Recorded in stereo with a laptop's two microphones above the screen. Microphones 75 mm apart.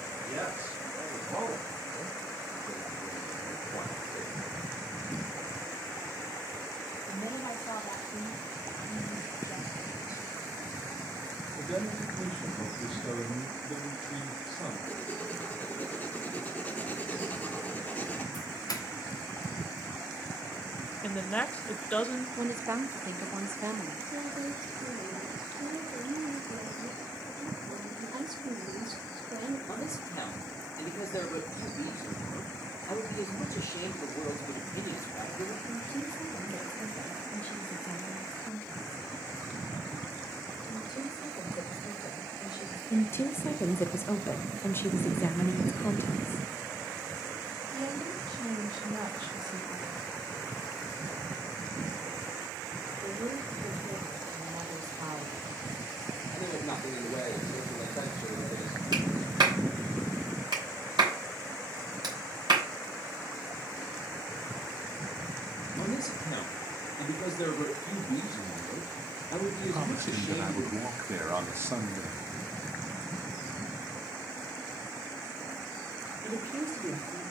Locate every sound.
0.2 s a man speaking: 30° right (ahead or behind), 2.5 m; by 4.4 s 75° left (ahead or behind), 2 m
7.1 s a woman speaking: 50° left (ahead or behind), 1.4 m
11.6 s a man speaking: 5° left (ahead or behind), 1.4 m
14.9 s writing: 20° left (ahead or behind), 0.8 m
18.3 s a doorbell: 60° left (ahead or behind), 2 m
21.0 s a woman speaking: 20° left (ahead or behind), 0.6 m
22.4 s a woman speaking: 35° right (ahead or behind), 0.9 m
24.1 s a woman speaking: 70° right (ahead or behind), 2 m
29.7 s a man speaking: 40° left (ahead or behind), 1.8 m
35.7 s a woman speaking: 20° left (ahead or behind), 1.2 m
40.7 s a woman speaking: 70° left (ahead or behind), 3 m
42.9 s a woman speaking: 35° left (ahead or behind), 0.7 m
47.7 s a woman speaking: 75° right (ahead or behind), 3.5 m
53.0 s a woman speaking: 60° right (ahead or behind), 3 m
56.3 s a man speaking: 40° left (ahead or behind), 2 m
58.9 s a clap: 80° right, 3 m
65.8 s a man speaking: 60° left (ahead or behind), 1.7 m
69.7 s a man speaking: 30° right (ahead or behind), 1.2 m
76.2 s a woman speaking: 35° right (ahead or behind), 2.5 m